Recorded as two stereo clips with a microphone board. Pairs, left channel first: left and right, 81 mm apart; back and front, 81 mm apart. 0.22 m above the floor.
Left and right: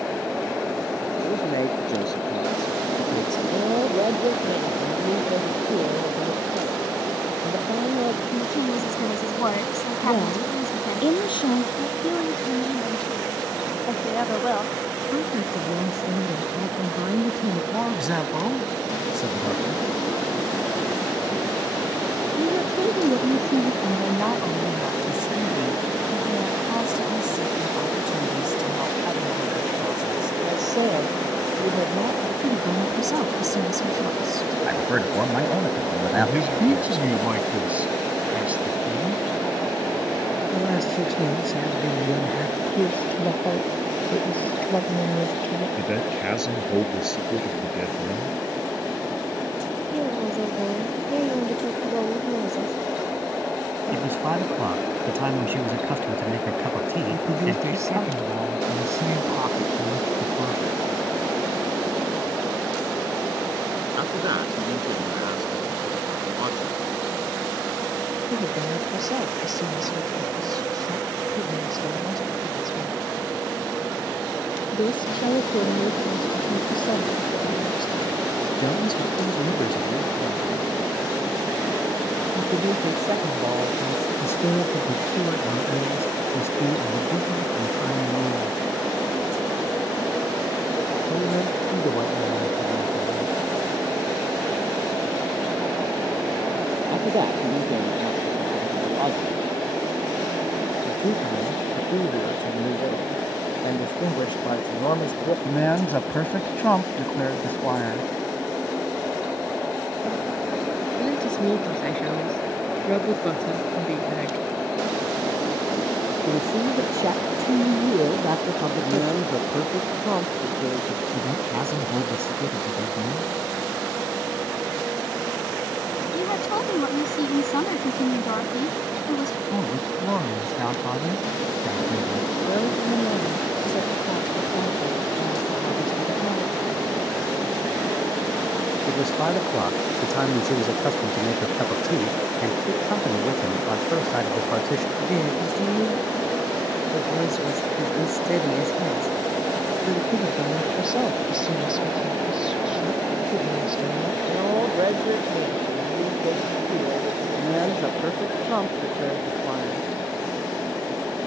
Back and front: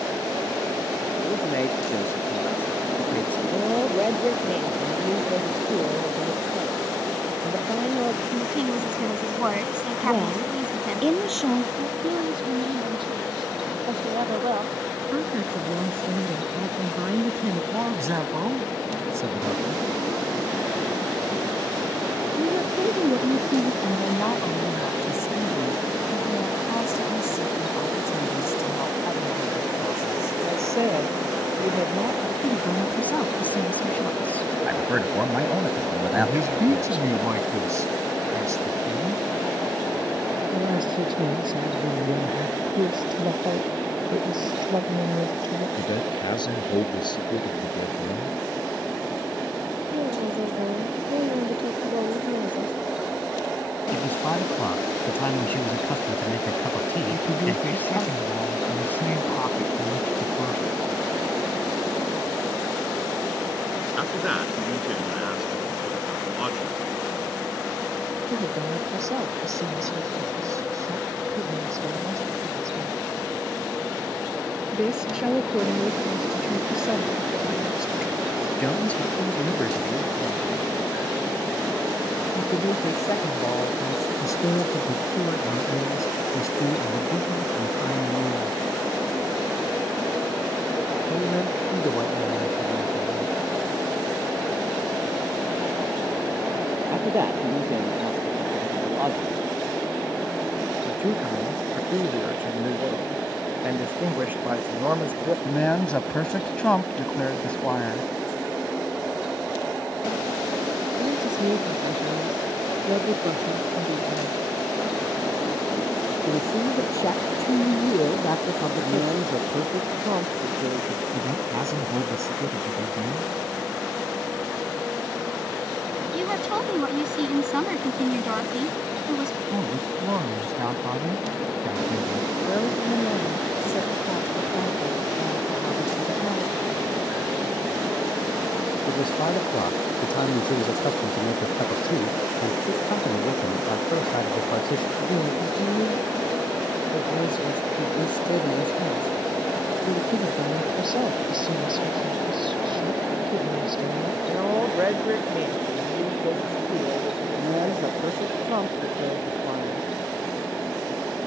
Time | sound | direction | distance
1.2 | a man speaking | 125° left | ?
3.5 | a woman speaking | 80° right | ?
8.3 | a woman speaking | 70° left | ?
10.0 | a woman speaking | 85° left | ?
11.8 | a woman speaking | 10° left | ?
15.1 | a woman speaking | 60° right | ?
17.7 | a man speaking | 15° right | ?
22.4 | a woman speaking | 45° right | ?
23.8 | a woman speaking | 160° right | ?
30.4 | a woman speaking | 55° right | ?
32.4 | a woman speaking | 115° right | ?
34.6 | a man speaking | 35° right | ?
36.2 | a man speaking | 25° right | ?
40.5 | a man speaking | straight ahead | ?
42.7 | a woman speaking | 20° left | ?
45.8 | a man speaking | 170° right | ?
49.9 | a woman speaking | 5° right | ?
53.9 | a man speaking | 135° right | ?
57.1 | a man speaking | 125° right | ?
64.0 | a man speaking | 80° right | ?
68.3 | a woman speaking | 50° right | ?
74.7 | a woman speaking | 80° left | ?
78.6 | a man speaking | 105° left | ?
82.3 | a man speaking | 130° right | ?
84.2 | a man speaking | 140° left | ?
91.1 | a man speaking | 120° left | ?
96.9 | a man speaking | 60° right | ?
100.8 | a man speaking | 65° left | ?
105.5 | a man speaking | 120° left | ?
111.0 | a woman speaking | 10° left | ?
116.2 | a man speaking | 135° right | ?
118.8 | a man speaking | 20° right | ?
121.1 | a man speaking | 40° right | ?
126.1 | a woman speaking | 75° left | ?
129.5 | a man speaking | 5° left | ?
132.4 | a woman speaking | 120° left | ?
138.9 | a man speaking | 175° left | ?
145.0 | a woman speaking | 175° right | ?
150.1 | a woman speaking | 10° right | ?
154.2 | a woman speaking | 60° right | ?
157.4 | a man speaking | 10° right | ?